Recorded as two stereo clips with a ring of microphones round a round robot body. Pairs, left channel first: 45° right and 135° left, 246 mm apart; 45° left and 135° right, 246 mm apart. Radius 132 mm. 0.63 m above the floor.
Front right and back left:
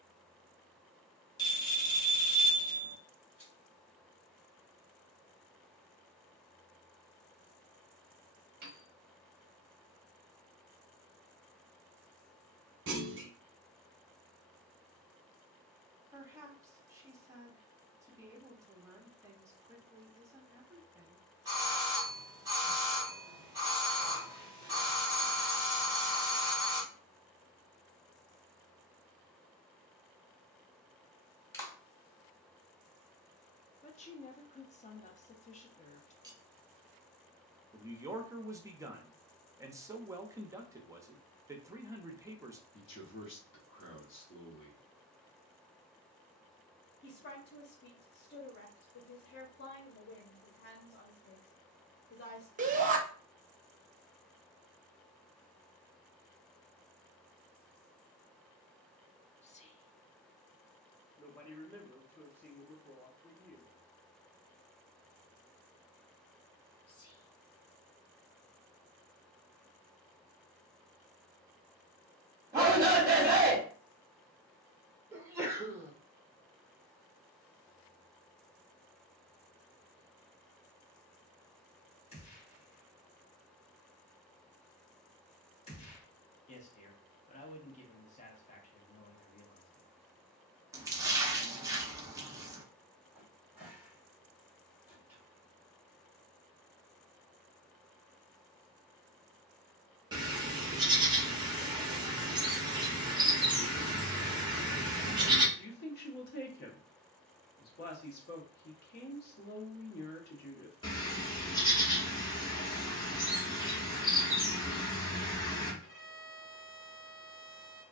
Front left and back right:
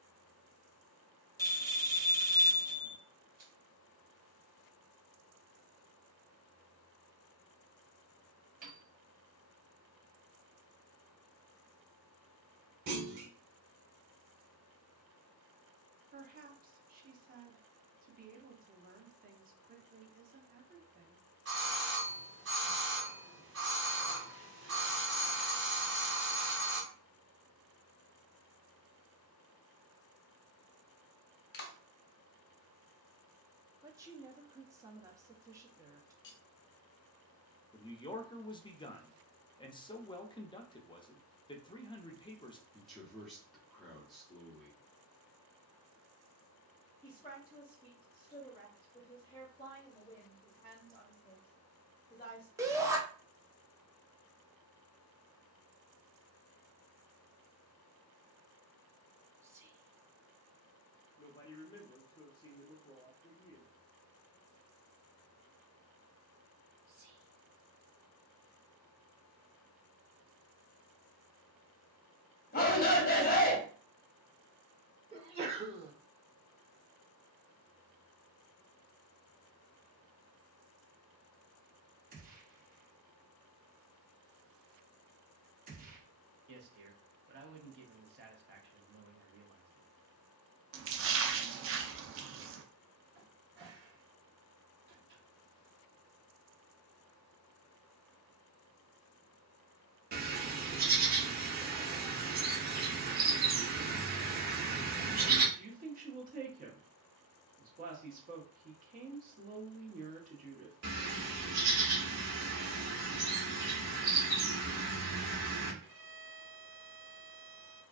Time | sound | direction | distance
1.4 | a bell | 5° right | 1.0 m
3.4 | a man speaking | 95° right | 1.5 m
8.6 | a piano | 175° left | 1.0 m
12.9 | a clunk | straight behind | 0.8 m
16.1 | a woman speaking | 155° right | 0.8 m
21.4 | a doorbell | 150° right | 1.5 m
31.5 | a clap | 30° left | 0.7 m
33.8 | a woman speaking | 70° right | 0.7 m
36.2 | cutlery clinking | 65° left | 0.5 m
37.7 | a man speaking | 80° left | 0.5 m
42.7 | a man speaking | 45° right | 1.6 m
47.0 | a woman speaking | 20° right | 0.9 m
52.6 | a shout | 155° left | 0.8 m
59.4 | whispering | 65° right | 0.5 m
61.2 | a man speaking | 25° left | 0.7 m
66.9 | whispering | 85° right | 1.5 m
72.5 | a shout | 70° left | 0.8 m
75.1 | a sneeze | 160° right | 0.9 m
82.1 | a gunshot | 95° right | 1.6 m
86.5 | a man speaking | 100° right | 0.9 m
90.7 | a splash | 150° right | 0.7 m
93.2 | a cupboard door | 145° right | 1.2 m
100.1 | a bird | 160° right | 0.9 m
105.6 | a woman speaking | 85° right | 1.0 m
110.8 | a bird | 115° right | 1.3 m
115.8 | a violin | 100° right | 1.0 m